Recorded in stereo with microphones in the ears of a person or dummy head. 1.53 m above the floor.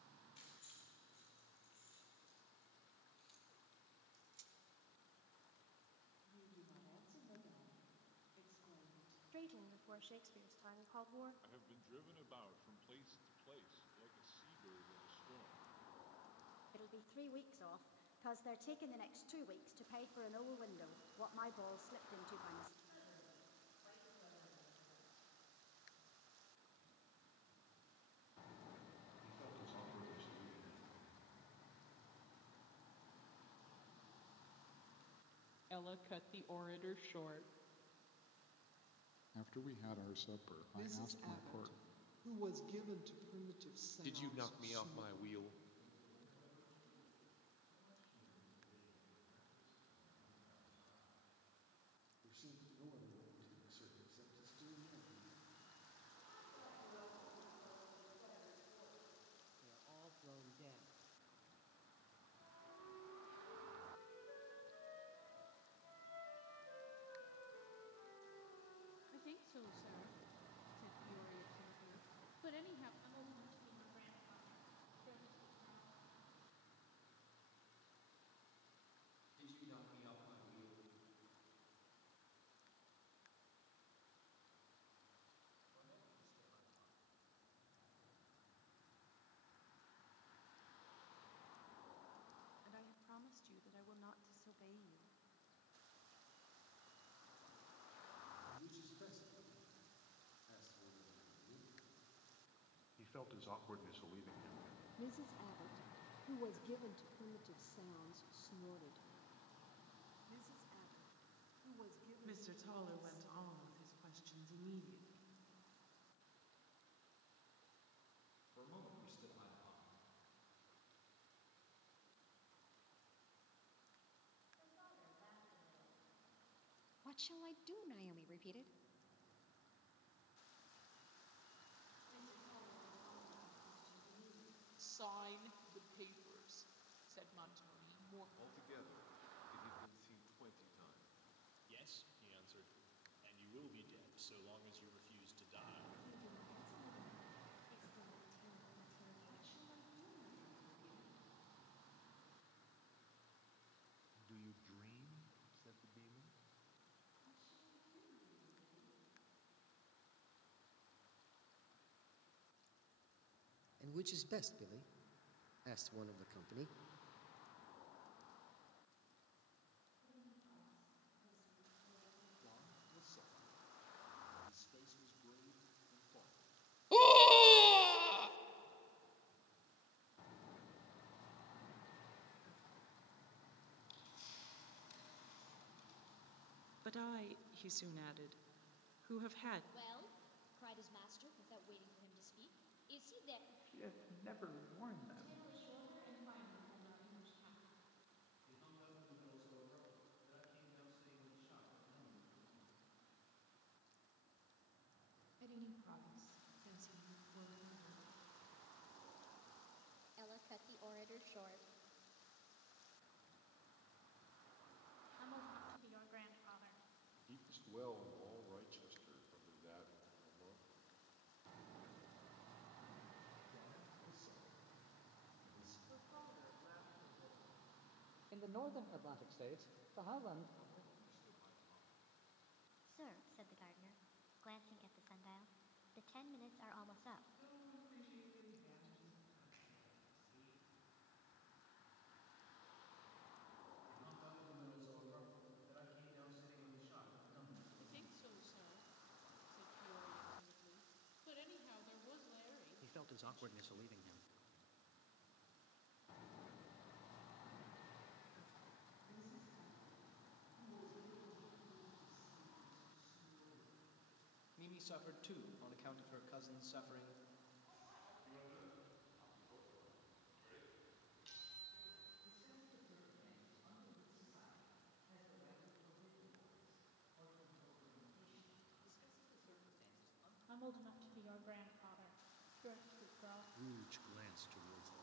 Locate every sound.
0.4 s keys jangling: 40° left (ahead or behind), 4 m; by 4.5 s 65° right (ahead or behind), 1.1 m
6.2 s a woman speaking: 35° left (ahead or behind), 3 m
9.3 s a woman speaking: 30° right (ahead or behind), 0.8 m
11.4 s a man speaking: 10° right (ahead or behind), 1.1 m
16.7 s a woman speaking: 60° left (ahead or behind), 0.8 m
22.9 s a woman speaking: 90° left, 8 m
29.2 s a man speaking: 45° left (ahead or behind), 3.5 m
35.7 s a woman speaking: 10° left (ahead or behind), 0.6 m
39.3 s a man speaking: 35° left (ahead or behind), 0.6 m
40.8 s a woman speaking: 40° right (ahead or behind), 1.7 m
44.0 s a man speaking: 60° left (ahead or behind), 0.7 m
45.7 s a man speaking: 80° left, 9 m
52.2 s a man speaking: 25° right (ahead or behind), 3 m
56.3 s a woman speaking: 85° left, 7.5 m
59.6 s a man speaking: 15° right (ahead or behind), 0.9 m
62.4 s a flute: 75° left (ahead or behind), 9 m
69.1 s a woman speaking: 60° left (ahead or behind), 0.7 m
73.0 s a woman speaking: 60° right (ahead or behind), 3 m
79.4 s a man speaking: 75° left (ahead or behind), 6.5 m
85.7 s a man speaking: 80° right, 6 m
92.7 s a woman speaking: 65° left (ahead or behind), 0.8 m
98.4 s a man speaking: 80° left, 3.5 m
103.0 s a man speaking: 5° left (ahead or behind), 1.6 m
105.0 s a woman speaking: 30° left (ahead or behind), 0.6 m
110.3 s a woman speaking: 45° right (ahead or behind), 1.2 m
112.2 s a woman speaking: 70° right (ahead or behind), 1.4 m
118.5 s a man speaking: 50° left (ahead or behind), 3 m
124.6 s a woman speaking: centre (ahead or behind), 7.5 m
127.0 s a woman speaking: centre (ahead or behind), 0.6 m
132.1 s a woman speaking: 65° left (ahead or behind), 3.5 m
134.8 s a woman speaking: 25° right (ahead or behind), 1.3 m
138.4 s a man speaking: 80° left, 1.6 m
141.7 s a man speaking: 40° right (ahead or behind), 1.6 m
146.0 s a woman speaking: 50° left (ahead or behind), 2.5 m
149.3 s a woman speaking: 10° left (ahead or behind), 3.5 m
154.2 s a man speaking: 5° right (ahead or behind), 0.7 m
157.2 s a woman speaking: 75° left (ahead or behind), 8 m
163.8 s a man speaking: 55° right (ahead or behind), 0.6 m
170.0 s a woman speaking: 75° left (ahead or behind), 9.5 m
172.4 s a man speaking: 35° left (ahead or behind), 2.0 m
176.9 s a scream: 5° left (ahead or behind), 1.1 m
183.6 s a camera shutter: 55° left (ahead or behind), 8.5 m
186.8 s a woman speaking: 60° right (ahead or behind), 0.5 m
189.7 s a woman speaking: 25° left (ahead or behind), 1.6 m
193.5 s a man speaking: 15° left (ahead or behind), 1.2 m
195.1 s a woman speaking: 25° right (ahead or behind), 7 m
198.4 s a man speaking: 45° left (ahead or behind), 8 m
205.4 s a woman speaking: 75° right (ahead or behind), 2 m
210.2 s a woman speaking: 20° right (ahead or behind), 1.3 m
215.2 s a woman speaking: 50° right (ahead or behind), 1.1 m
217.3 s a man speaking: 10° right (ahead or behind), 1.9 m
223.5 s a man speaking: 70° right (ahead or behind), 2 m
225.9 s a woman speaking: 65° right (ahead or behind), 3 m
228.3 s a man speaking: 35° right (ahead or behind), 0.6 m
230.6 s a man speaking: 65° left (ahead or behind), 1.7 m
232.8 s a woman speaking: 10° left (ahead or behind), 0.8 m
237.4 s a woman speaking: 70° left (ahead or behind), 8.5 m
239.5 s a finger snap: 15° right (ahead or behind), 3.5 m
243.9 s a man speaking: 15° right (ahead or behind), 9.5 m
247.8 s a woman speaking: 45° left (ahead or behind), 1.4 m
252.8 s a man speaking: 70° right (ahead or behind), 0.6 m
259.1 s a woman speaking: 70° left (ahead or behind), 7.5 m
264.6 s a man speaking: 50° left (ahead or behind), 1.8 m
267.7 s a bicycle bell: centre (ahead or behind), 8 m
272.2 s a man speaking: 30° right (ahead or behind), 6 m
278.8 s a man speaking: 50° left (ahead or behind), 3.5 m
280.5 s a woman speaking: 40° right (ahead or behind), 1.0 m
283.6 s a man speaking: 60° right (ahead or behind), 0.7 m